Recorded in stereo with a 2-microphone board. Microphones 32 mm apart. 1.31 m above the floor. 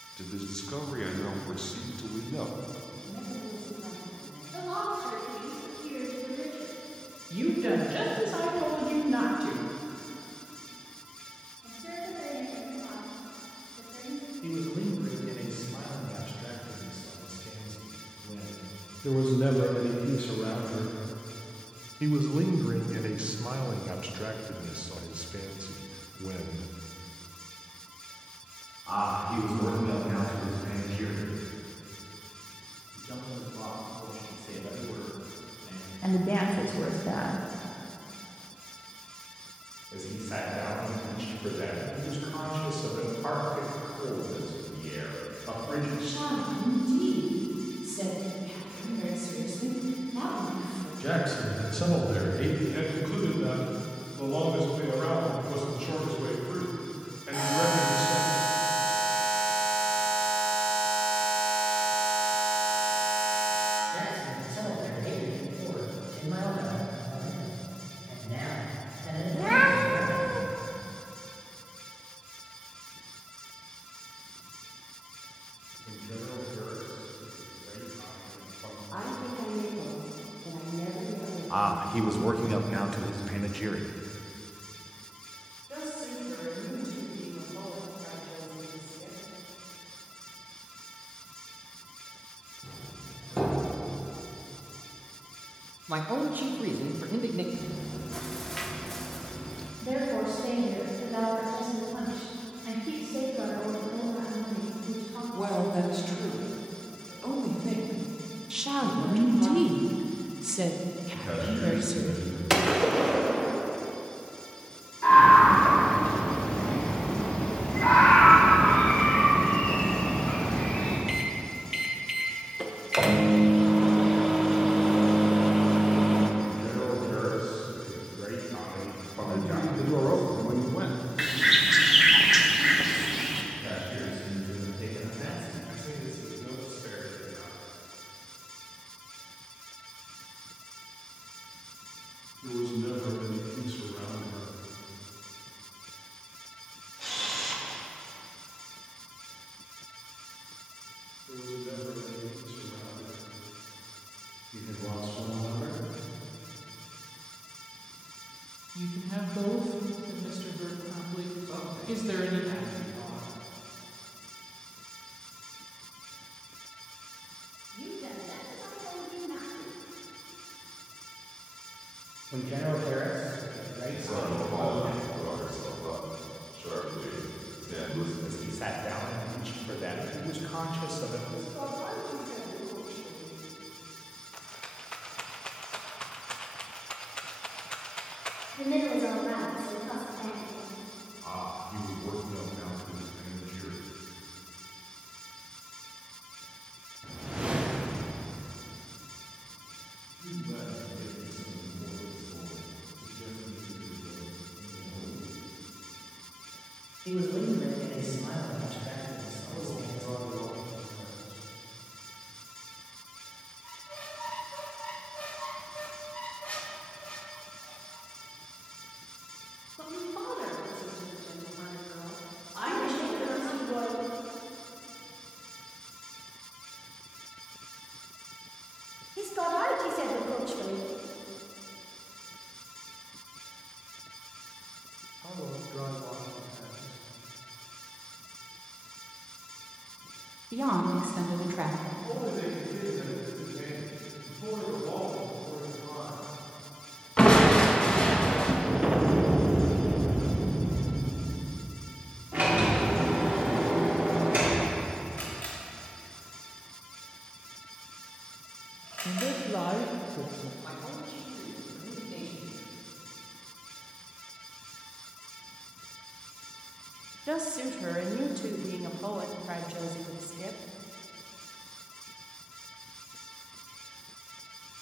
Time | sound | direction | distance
0.2 | a man speaking | 20° left (ahead or behind) | 0.8 m
3.0 | a woman speaking | 75° left (ahead or behind) | 2.5 m
4.5 | a woman speaking | 25° right (ahead or behind) | 1.9 m
7.3 | a woman speaking | 40° right (ahead or behind) | 1.2 m
11.6 | a woman speaking | 65° right (ahead or behind) | 3 m
14.4 | a man speaking | 35° left (ahead or behind) | 1.4 m
19.0 | a man speaking | 60° left (ahead or behind) | 0.6 m
22.0 | a man speaking | 40° right (ahead or behind) | 0.6 m
28.9 | a man speaking | 20° right (ahead or behind) | 2.5 m
32.9 | a man speaking | 10° left (ahead or behind) | 2.5 m
36.0 | a woman speaking | 90° left | 0.5 m
39.9 | a man speaking | 10° right (ahead or behind) | 2 m
46.0 | a woman speaking | 20° right (ahead or behind) | 3 m
51.0 | a man speaking | 15° left (ahead or behind) | 1.5 m
52.7 | a man speaking | 20° right (ahead or behind) | 1.8 m
57.3 | a buzzer | 60° left (ahead or behind) | 2.0 m
63.9 | a man speaking | 80° right | 3 m
69.3 | a cat meowing | 5° right (ahead or behind) | 0.6 m
75.8 | a man speaking | 50° left (ahead or behind) | 1.8 m
78.9 | a woman speaking | 65° left (ahead or behind) | 1.0 m
81.5 | a man speaking | centre (ahead or behind) | 0.6 m
85.7 | a woman speaking | 55° right (ahead or behind) | 2.5 m
92.6 | a doorbell | 5° left (ahead or behind) | 1.7 m
95.9 | a man speaking | 75° right (ahead or behind) | 0.5 m
97.5 | chewing | 10° left (ahead or behind) | 0.6 m
99.8 | a woman speaking | 65° right (ahead or behind) | 1.2 m
105.3 | a woman speaking | 10° left (ahead or behind) | 1.2 m
108.5 | a woman speaking | 15° right (ahead or behind) | 0.7 m
111.1 | a man speaking | 10° right (ahead or behind) | 1.8 m
112.5 | a gunshot | 15° right (ahead or behind) | 0.7 m
115.0 | a scream | 70° left (ahead or behind) | 3 m
121.1 | a microwave | 15° right (ahead or behind) | 0.7 m
126.4 | a man speaking | 5° left (ahead or behind) | 0.9 m
129.2 | a man speaking | 80° left | 1.0 m
131.2 | a bird | 10° right (ahead or behind) | 0.6 m
133.5 | a man speaking | 85° right | 2 m
135.7 | a man speaking | 70° right (ahead or behind) | 1.7 m
142.4 | a man speaking | 10° right (ahead or behind) | 1.6 m
147.0 | a camera shutter | 5° left (ahead or behind) | 0.9 m
151.3 | a man speaking | 10° left (ahead or behind) | 1.9 m
154.5 | a man speaking | 60° left (ahead or behind) | 2.5 m
158.8 | a woman speaking | 10° right (ahead or behind) | 1.0 m
161.4 | a man speaking | 70° right (ahead or behind) | 1.8 m
167.7 | a woman speaking | 60° right (ahead or behind) | 1.7 m
172.3 | a man speaking | 75° right (ahead or behind) | 0.9 m
173.9 | a man speaking | 40° right (ahead or behind) | 2 m
178.2 | a man speaking | 5° left (ahead or behind) | 1.1 m
181.3 | a woman speaking | 85° right | 1.9 m
184.3 | a rattle | 30° left (ahead or behind) | 0.5 m
188.6 | a woman speaking | 85° left | 2.5 m
191.2 | a man speaking | centre (ahead or behind) | 1.4 m
197.0 | a whoosh | 35° right (ahead or behind) | 0.6 m
200.2 | a man speaking | 65° right (ahead or behind) | 2 m
207.1 | a man speaking | 25° left (ahead or behind) | 2 m
209.4 | a man speaking | 35° right (ahead or behind) | 2.5 m
213.6 | a squeak | 45° left (ahead or behind) | 0.5 m
219.8 | a woman speaking | 55° left (ahead or behind) | 1.6 m
222.5 | a woman speaking | 25° right (ahead or behind) | 2 m
229.2 | a woman speaking | 5° right (ahead or behind) | 1.2 m
235.2 | a man speaking | 70° right (ahead or behind) | 1.1 m
240.5 | a woman speaking | 75° right (ahead or behind) | 0.9 m
241.9 | a man speaking | 35° left (ahead or behind) | 2.5 m
247.2 | crushing | 35° left (ahead or behind) | 1.0 m
248.6 | an explosion | 30° right (ahead or behind) | 0.5 m
252.3 | a sliding door | 80° right | 2 m
255.2 | a camera shutter | 70° left (ahead or behind) | 1.6 m
259.1 | a man speaking | 40° left (ahead or behind) | 0.6 m
260.6 | a man speaking | 55° left (ahead or behind) | 1.7 m
267.3 | a woman speaking | 30° right (ahead or behind) | 0.6 m